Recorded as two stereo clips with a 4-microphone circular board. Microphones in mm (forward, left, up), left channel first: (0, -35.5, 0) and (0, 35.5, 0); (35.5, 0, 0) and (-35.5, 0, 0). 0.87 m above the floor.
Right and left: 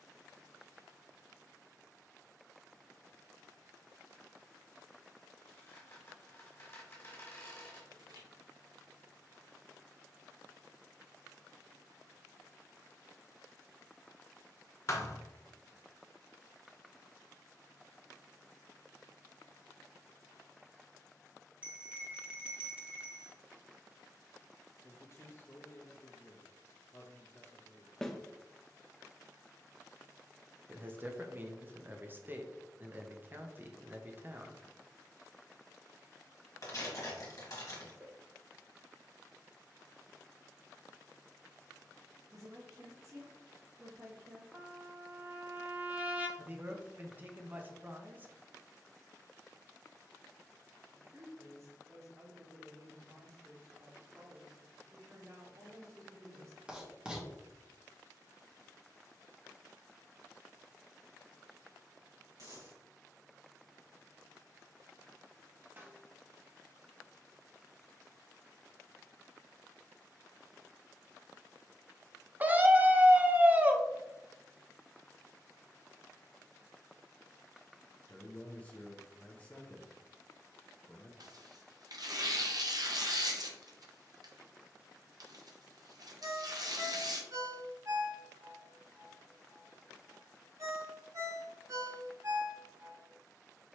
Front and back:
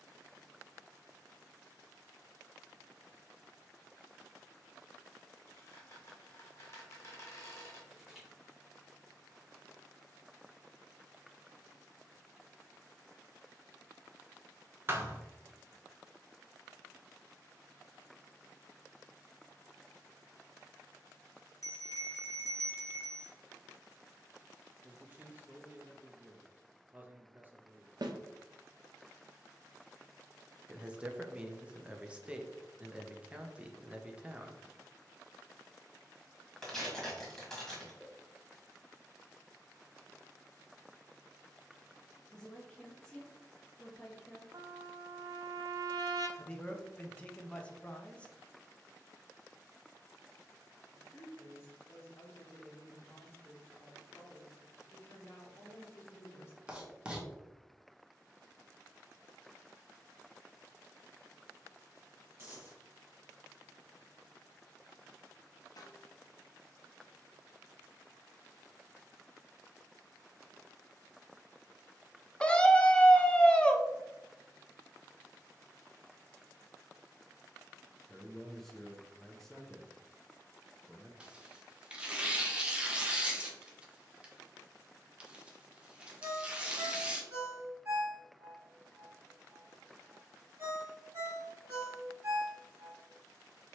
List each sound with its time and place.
5.5 s a squeak: 40° right, 1.5 m
7.9 s crushing: 95° left, 1.8 m
14.9 s a thud: 125° right, 0.6 m
21.6 s a bell: 20° left, 0.8 m
24.8 s a man speaking: 125° right, 0.8 m
28.0 s a snare drum: 175° right, 0.5 m
30.7 s a man speaking: 120° left, 0.6 m
36.6 s tearing paper: 85° right, 1.5 m
38.0 s a pop: 90° left, 0.9 m
42.3 s a woman speaking: 75° left, 0.8 m
44.5 s a trumpet: 150° left, 0.5 m
46.4 s a man speaking: 55° left, 0.6 m
51.0 s a woman speaking: 50° left, 1.4 m
56.7 s writing: 140° left, 1.0 m
62.4 s a dropped coin: 120° left, 1.9 m
65.8 s a snare drum: 30° left, 0.7 m
72.4 s a scream: 60° left, 0.6 m
78.1 s a man speaking: 75° right, 0.6 m
81.2 s tearing paper: 105° left, 0.8 m
86.2 s a ringtone: 125° left, 2 m